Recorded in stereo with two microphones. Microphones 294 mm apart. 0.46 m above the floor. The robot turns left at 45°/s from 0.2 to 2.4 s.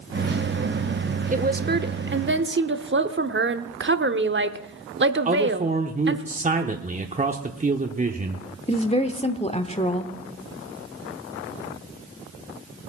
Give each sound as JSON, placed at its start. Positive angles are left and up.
{"t": 1.3, "sound": "a woman speaking", "azimuth_deg": -45, "distance_m": 0.9}
{"t": 5.2, "sound": "a man speaking", "side_deg": -25, "distance_m": 0.9}
{"t": 8.7, "sound": "a woman speaking", "side_deg": 20, "distance_m": 0.8}